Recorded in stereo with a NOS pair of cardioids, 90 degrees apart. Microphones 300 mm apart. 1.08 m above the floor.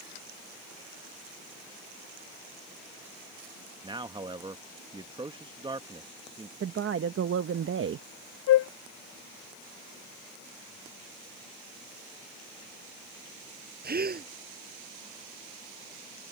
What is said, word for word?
Now, however, the atrocious darkness seems... Goodbye to Golovin Bay.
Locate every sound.
3.8 s a man speaking: 15° right
6.6 s a woman speaking: 45° right
8.5 s a flute: 50° left
13.8 s a gasp: 30° right